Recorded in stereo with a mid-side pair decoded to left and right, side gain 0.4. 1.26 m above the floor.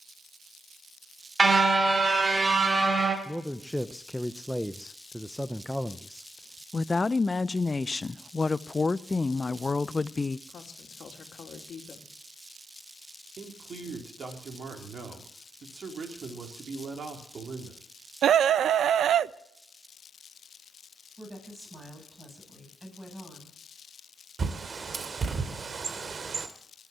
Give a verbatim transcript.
Northern ships carried slaves to the southern colonies. Without imagination, what a poor thing my world would be. Constance felt her color deepen. It seemed clear to Doctor Martin, no, that Sir Richmond was to be let off Belinda. Rebecca smiled pleasantly and went on.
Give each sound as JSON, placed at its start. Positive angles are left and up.
{"t": 1.4, "sound": "a car horn", "azimuth_deg": -35, "distance_m": 2.5}
{"t": 3.2, "sound": "a man speaking", "azimuth_deg": 0, "distance_m": 0.8}
{"t": 6.7, "sound": "a woman speaking", "azimuth_deg": 25, "distance_m": 0.7}
{"t": 10.5, "sound": "a woman speaking", "azimuth_deg": 60, "distance_m": 2.5}
{"t": 13.4, "sound": "a man speaking", "azimuth_deg": -50, "distance_m": 4.0}
{"t": 18.2, "sound": "a scream", "azimuth_deg": -65, "distance_m": 0.6}
{"t": 21.2, "sound": "a woman speaking", "azimuth_deg": -20, "distance_m": 9.0}
{"t": 24.4, "sound": "a bird", "azimuth_deg": -50, "distance_m": 2.0}